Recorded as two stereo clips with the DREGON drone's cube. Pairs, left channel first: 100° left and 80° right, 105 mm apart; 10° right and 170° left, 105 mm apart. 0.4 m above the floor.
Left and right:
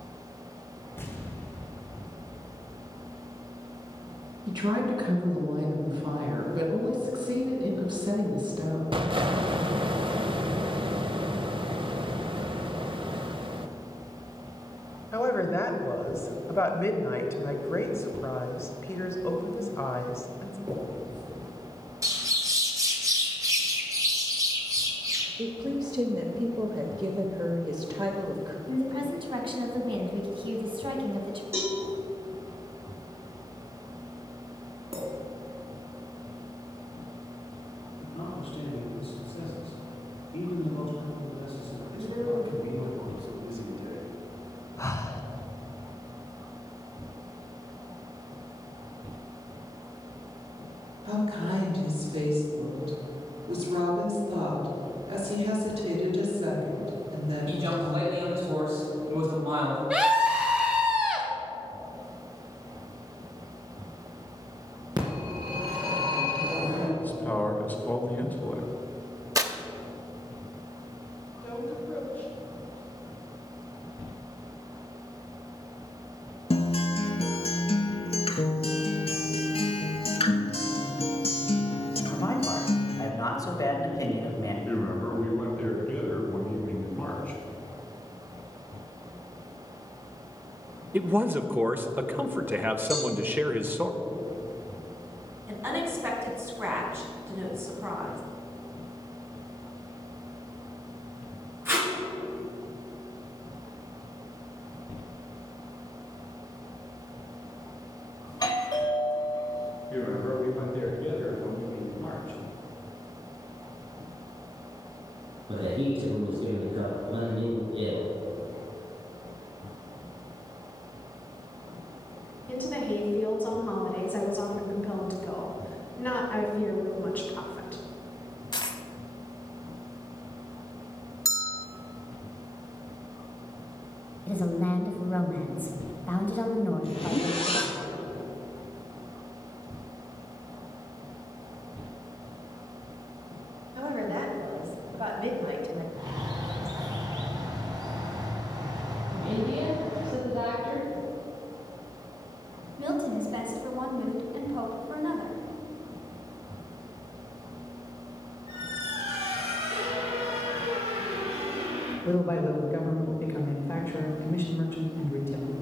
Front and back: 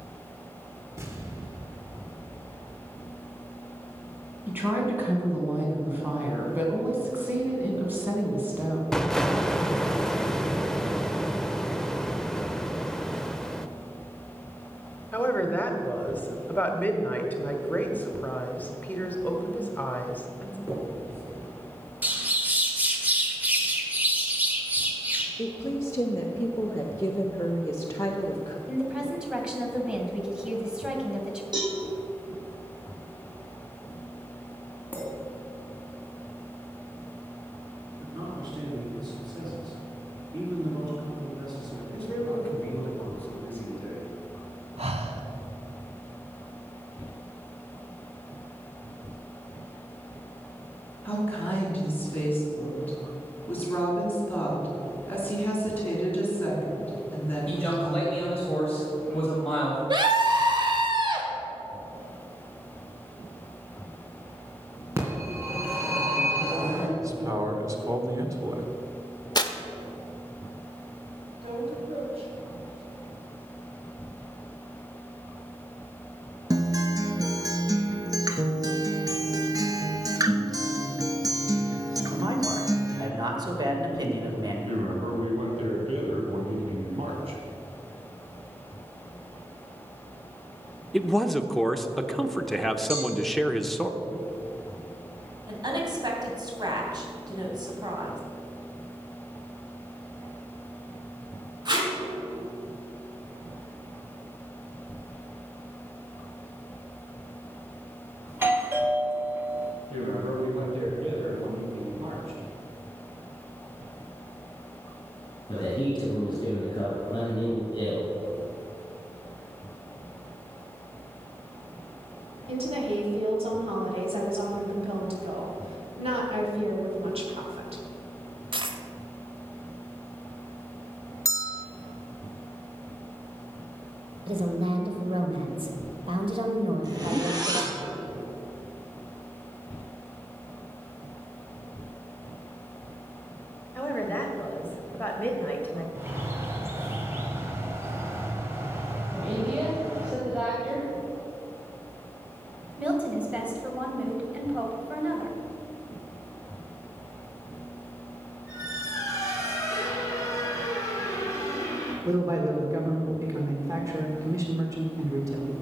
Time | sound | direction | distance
1.0 | an explosion | 140° left | 1.6 m
4.5 | a woman speaking | 120° right | 3.5 m
8.9 | an explosion | 95° right | 0.7 m
15.1 | a woman speaking | 55° left | 1.4 m
20.7 | a finger snap | 120° right | 4 m
22.0 | a bird | 120° right | 1.7 m
25.4 | a woman speaking | 60° right | 1.1 m
28.7 | a woman speaking | 110° right | 2.5 m
31.5 | a cowbell | 145° right | 5 m
34.9 | a clink | 85° right | 3.5 m
38.0 | a man speaking | 120° left | 4.5 m
41.9 | a man speaking | 85° right | 3 m
44.8 | breathing | 160° left | 1.1 m
51.0 | a woman speaking | 85° right | 4.5 m
57.5 | a man speaking | 85° right | 3 m
59.9 | a scream | 155° right | 1.9 m
65.0 | a phone ringing | 125° right | 3.5 m
67.0 | a man speaking | 155° left | 1.5 m
69.3 | tearing paper | 40° right | 1.0 m
71.4 | a woman speaking | 175° left | 4 m
76.5 | a guitar | 120° left | 1.0 m
82.1 | a man speaking | 140° left | 2 m
84.7 | a man speaking | 175° left | 3 m
90.9 | a man speaking | 95° right | 0.8 m
92.9 | a cowbell | 170° right | 4 m
95.5 | a woman speaking | 145° right | 3 m
101.7 | tape being pulled | 145° right | 5.5 m
108.3 | a doorbell | 110° left | 1.6 m
109.9 | a man speaking | 175° left | 5 m
115.5 | a man speaking | 60° right | 4 m
122.5 | a woman speaking | 175° left | 3 m
128.5 | a dropped coin | 140° left | 0.8 m
131.2 | a bell | 45° left | 0.6 m
134.3 | a woman speaking | 170° left | 2 m
136.8 | a zipper | 120° left | 1.8 m
143.8 | a woman speaking | 80° right | 2.5 m
145.9 | a bird | 125° right | 1.7 m
149.1 | a woman speaking | 115° right | 2.5 m
152.8 | a woman speaking | 115° right | 2.5 m
158.5 | a squeak | 70° right | 3 m
162.1 | a man speaking | 145° left | 1.6 m